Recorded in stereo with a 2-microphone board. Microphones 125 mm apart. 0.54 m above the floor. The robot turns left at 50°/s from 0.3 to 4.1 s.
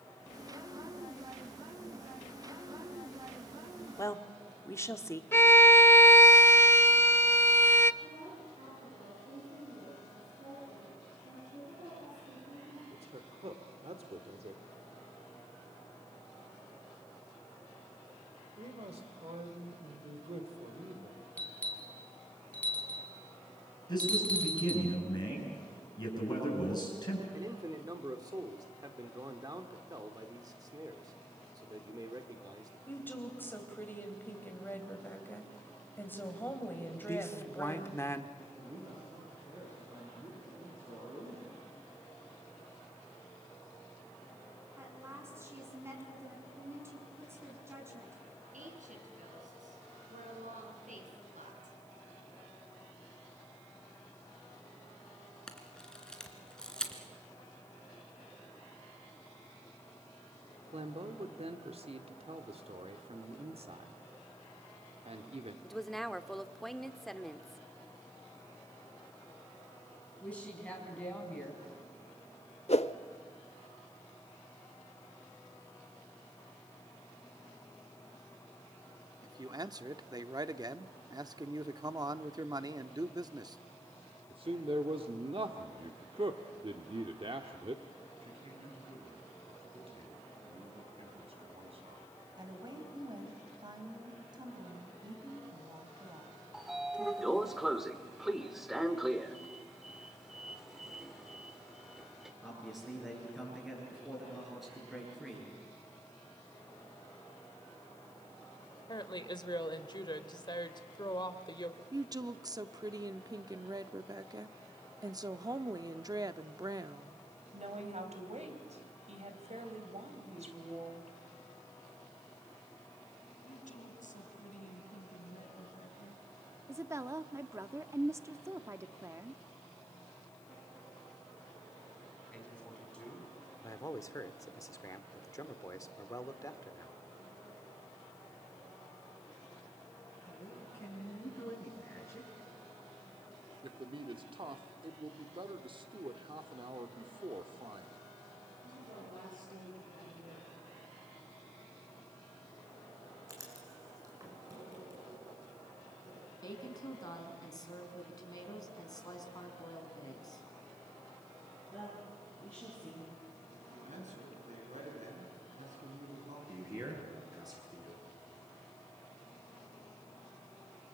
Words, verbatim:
Well, we shall see. That's good, is it? We must all be good for evil. This was the beginning of May, yet the weather was temperate. An infinite number of souls have been drawn down to hell by these snares, so that you may recognize. You do look so pretty in pink and red, Rebecca, and so homely and drab and bright. This white man. At last she is met with an opponent who puts her judgment. Ancient ghosts were a long face of that. Flambeau would then proceed to tell the story from the inside. And even... It was an hour full of poignant sentiments. Wish she'd have her down here. If you answer it, they write again, asking you to come on with your money and do business. It seemed there was nothing you could cook. Didn't eat a dash of it. Doors closing. Please stand clear. Obviously, they could come together before the Mohawks could break free. Apparently, Israel and Judah desired to throw off the yoke. You do look so pretty in pink and red, Rebecca, and so homely in drab and brown. Knowing how to wait, he had fairly won his reward. Isabella, my brother, and Mister Philip, I declare. eighteen forty-two. I have always heard, said Missus Graham, that the drummer boys are well looked after now. Can you do any magic? If the meat is tough, it will be better to stew it half an hour before frying. Bake until done and serve with the tomatoes and sliced hard-boiled eggs. Well, we shall see. Answer it. They write it in. That's when you will call. Do you hear?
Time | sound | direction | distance
4.0 | a woman speaking | 25° left (ahead or behind) | 1.2 m
5.3 | a violin | 20° left (ahead or behind) | 0.6 m
8.0 | a woman speaking | 70° right (ahead or behind) | 8 m
12.9 | a woman speaking | 55° right (ahead or behind) | 1.8 m
18.6 | a man speaking | 50° right (ahead or behind) | 2.5 m
21.4 | a bell | 10° left (ahead or behind) | 2.5 m
23.9 | a man speaking | 35° left (ahead or behind) | 8.5 m
27.3 | a man speaking | 30° right (ahead or behind) | 1.6 m
32.9 | a woman speaking | 15° left (ahead or behind) | 3.5 m
37.1 | a man speaking | 20° left (ahead or behind) | 1.6 m
38.5 | a man speaking | 30° right (ahead or behind) | 7 m
44.8 | a woman speaking | 20° right (ahead or behind) | 5.5 m
48.5 | a woman speaking | 75° right (ahead or behind) | 5 m
55.5 | a camera shutter | 5° left (ahead or behind) | 2.5 m
60.7 | a man speaking | 50° right (ahead or behind) | 1.5 m
65.6 | a woman speaking | 5° left (ahead or behind) | 1.0 m
70.2 | a woman speaking | 10° left (ahead or behind) | 4.5 m
72.7 | a whoosh | 55° left (ahead or behind) | 0.8 m
79.2 | a man speaking | 30° right (ahead or behind) | 0.8 m
84.3 | a man speaking | 40° right (ahead or behind) | 1.1 m
88.2 | a man speaking | 45° right (ahead or behind) | 5 m
92.4 | a woman speaking | 35° right (ahead or behind) | 4 m
96.5 | a sliding door | 5° right (ahead or behind) | 1.3 m
102.4 | a man speaking | centre (ahead or behind) | 9.5 m
108.9 | a woman speaking | 35° left (ahead or behind) | 1.6 m
111.9 | a woman speaking | 30° right (ahead or behind) | 0.8 m
117.5 | a woman speaking | 55° right (ahead or behind) | 3.5 m
123.5 | a woman speaking | 80° left | 3.5 m
126.7 | a woman speaking | 20° right (ahead or behind) | 0.6 m
132.3 | a man speaking | 10° left (ahead or behind) | 4.5 m
133.6 | a man speaking | 25° left (ahead or behind) | 1.2 m
140.2 | a man speaking | 20° left (ahead or behind) | 7 m
143.6 | a man speaking | 40° right (ahead or behind) | 1.3 m
148.6 | a woman speaking | 85° right | 8 m
153.3 | writing | 25° right (ahead or behind) | 6 m
156.4 | a woman speaking | 30° left (ahead or behind) | 4.5 m
161.7 | a woman speaking | 15° right (ahead or behind) | 9.5 m
163.5 | a man speaking | 65° right (ahead or behind) | 7 m
166.5 | a man speaking | 30° right (ahead or behind) | 8 m